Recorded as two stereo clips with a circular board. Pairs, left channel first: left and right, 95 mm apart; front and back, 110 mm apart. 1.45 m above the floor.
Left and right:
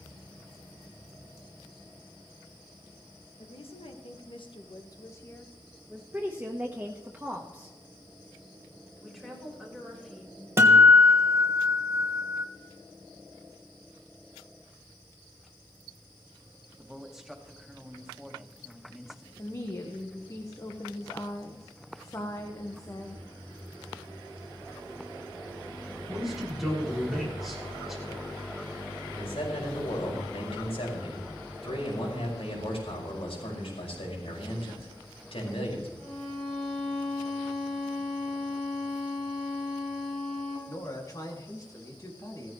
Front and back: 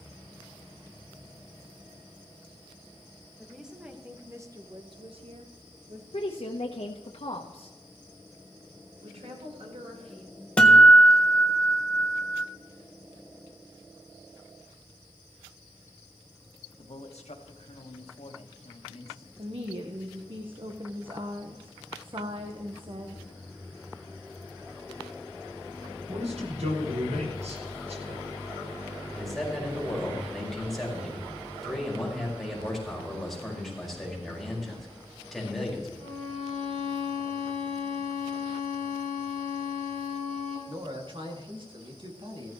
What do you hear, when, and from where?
3.4 s a woman speaking: 90° left, 2 m; by 6.0 s straight behind, 1.7 m
6.1 s a woman speaking: 20° right, 1.2 m
9.0 s a woman speaking: straight behind, 4.5 m
10.6 s a guitar: 70° right, 1.4 m
16.8 s a man speaking: 5° right, 2 m
19.4 s a woman speaking: 145° left, 1.3 m
26.1 s a man speaking: straight behind, 6 m
29.1 s a man speaking: 90° left, 5.5 m
36.0 s a violin: 165° left, 6.5 m
40.7 s a man speaking: 140° left, 2.5 m